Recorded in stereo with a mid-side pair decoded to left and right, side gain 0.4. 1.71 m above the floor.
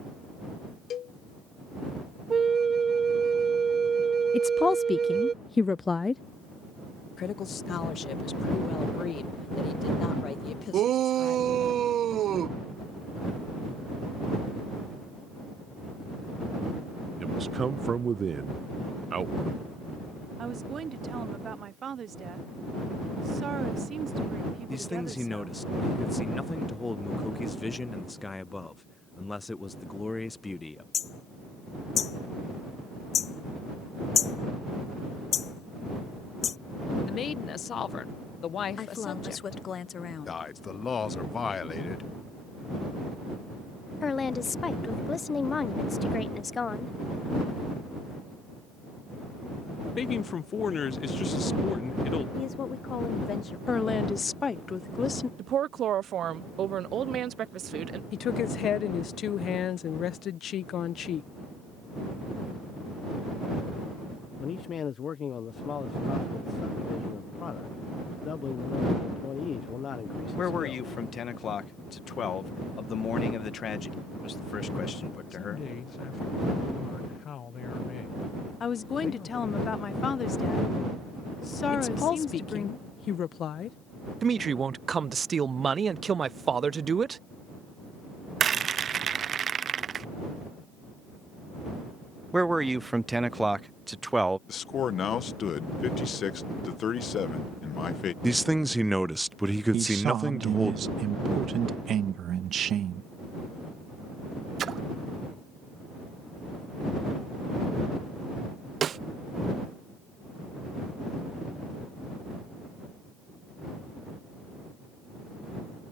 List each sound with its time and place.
0.9 s a cowbell: 70° left
2.3 s a flute: 40° right
4.3 s a woman speaking: 30° left
7.2 s a woman speaking: 65° left
10.7 s a shout: 70° right
17.2 s a man speaking: 50° right
20.4 s a woman speaking: 55° right
24.7 s a man speaking: 20° left
30.9 s hammering: 65° left
37.1 s a woman speaking: 65° left
38.8 s a woman speaking: 55° left
40.3 s a man speaking: 45° left
44.0 s a woman speaking: 40° left
50.0 s a man speaking: 55° left
52.4 s a woman speaking: 60° left
53.7 s a woman speaking: 40° left
55.4 s a woman speaking: 70° right
58.1 s a woman speaking: 70° left
64.4 s a man speaking: 60° left
70.4 s a man speaking: 65° left
75.3 s a man speaking: 65° left
78.6 s a woman speaking: 50° left
81.7 s a woman speaking: 70° left
84.2 s a man speaking: 45° right
88.4 s a rattle: 55° right
92.3 s a man speaking: 15° right
94.5 s a man speaking: 60° left
98.2 s a man speaking: 5° right
99.7 s a man speaking: 70° right
104.6 s a splash: 60° right
108.8 s a snare drum: 60° right